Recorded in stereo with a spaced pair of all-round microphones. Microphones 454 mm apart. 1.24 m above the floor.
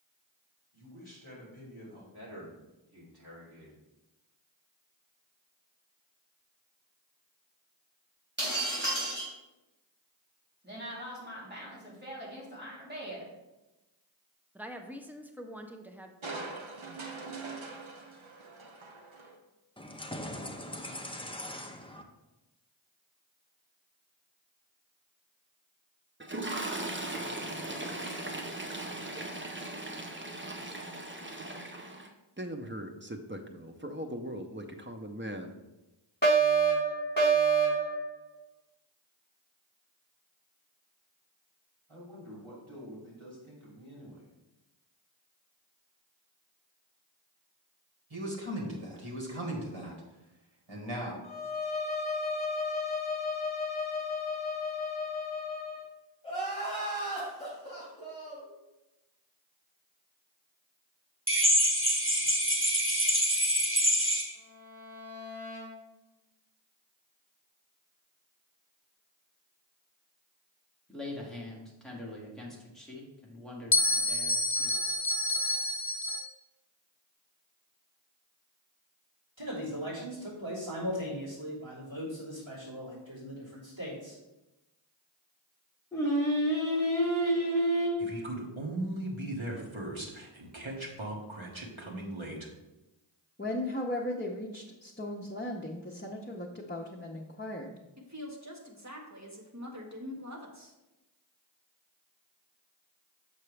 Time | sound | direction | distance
0.7 | a man speaking | 60° right (ahead or behind) | 3.5 m
2.1 | a man speaking | 50° right (ahead or behind) | 3 m
8.4 | breaking glass | 20° right (ahead or behind) | 3 m
10.6 | a woman speaking | 20° right (ahead or behind) | 3 m
14.6 | a woman speaking | 5° right (ahead or behind) | 0.6 m
16.2 | crushing | 75° right (ahead or behind) | 0.9 m
19.8 | keys jangling | 10° left (ahead or behind) | 0.6 m
26.2 | a toilet flushing | 25° right (ahead or behind) | 0.7 m
32.4 | a man speaking | 25° right (ahead or behind) | 0.6 m
36.2 | a fire alarm | 20° left (ahead or behind) | 3 m
41.9 | a man speaking | 90° right | 2.5 m
48.1 | a man speaking | 70° right (ahead or behind) | 1.7 m
51.2 | a violin | 15° left (ahead or behind) | 0.8 m
56.2 | crying | 10° left (ahead or behind) | 2.5 m
61.3 | a drill | 25° right (ahead or behind) | 1.0 m
64.3 | a violin | 5° right (ahead or behind) | 3 m
70.9 | a man speaking | centre (ahead or behind) | 1.7 m
73.7 | a bell | 35° left (ahead or behind) | 0.6 m
79.4 | a man speaking | 70° right (ahead or behind) | 3.5 m
85.9 | singing | 5° left (ahead or behind) | 1.7 m
88.0 | a man speaking | 70° right (ahead or behind) | 1.4 m
93.4 | a woman speaking | 20° left (ahead or behind) | 0.6 m
98.0 | a woman speaking | 35° right (ahead or behind) | 1.3 m